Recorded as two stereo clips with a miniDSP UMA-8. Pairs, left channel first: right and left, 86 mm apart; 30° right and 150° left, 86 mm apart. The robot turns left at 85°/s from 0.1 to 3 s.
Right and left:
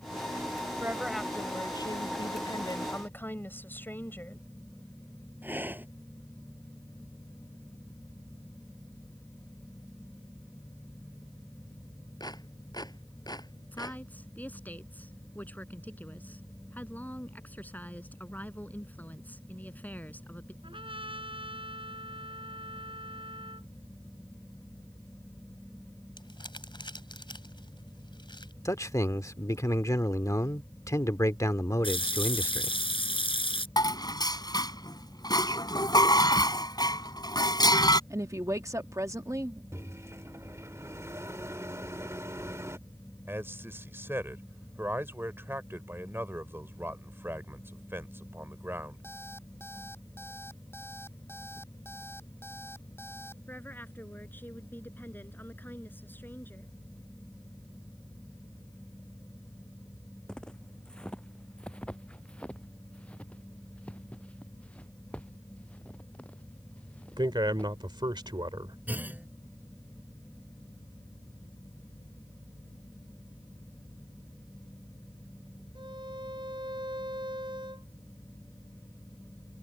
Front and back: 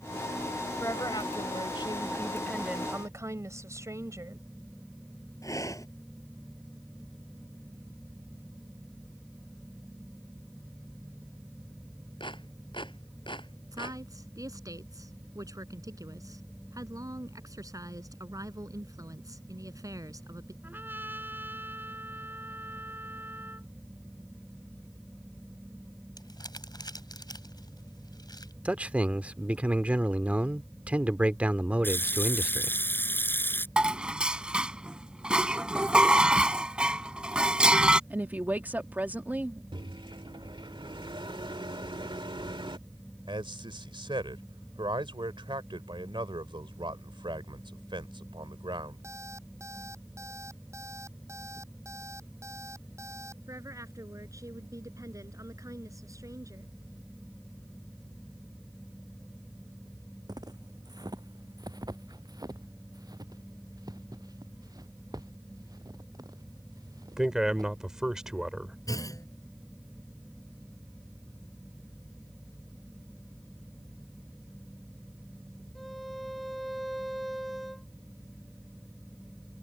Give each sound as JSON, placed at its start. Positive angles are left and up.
{"t": 0.8, "sound": "a woman speaking", "azimuth_deg": 30}
{"t": 5.4, "sound": "breathing", "azimuth_deg": 20}
{"t": 12.2, "sound": "a clap", "azimuth_deg": -50}
{"t": 13.7, "sound": "a woman speaking", "azimuth_deg": -160}
{"t": 20.6, "sound": "a trumpet", "azimuth_deg": 85}
{"t": 26.2, "sound": "crumpling", "azimuth_deg": -65}
{"t": 28.6, "sound": "a man speaking", "azimuth_deg": -135}
{"t": 31.8, "sound": "a running tap", "azimuth_deg": -95}
{"t": 33.8, "sound": "dishes clattering", "azimuth_deg": -130}
{"t": 38.1, "sound": "a woman speaking", "azimuth_deg": 95}
{"t": 39.7, "sound": "a microwave", "azimuth_deg": 145}
{"t": 43.3, "sound": "a man speaking", "azimuth_deg": 150}
{"t": 49.0, "sound": "an alarm clock", "azimuth_deg": -155}
{"t": 53.5, "sound": "a woman speaking", "azimuth_deg": -160}
{"t": 60.3, "sound": "footsteps", "azimuth_deg": -170}
{"t": 67.2, "sound": "a man speaking", "azimuth_deg": 65}
{"t": 68.9, "sound": "a clunk", "azimuth_deg": 20}
{"t": 75.8, "sound": "a violin", "azimuth_deg": 60}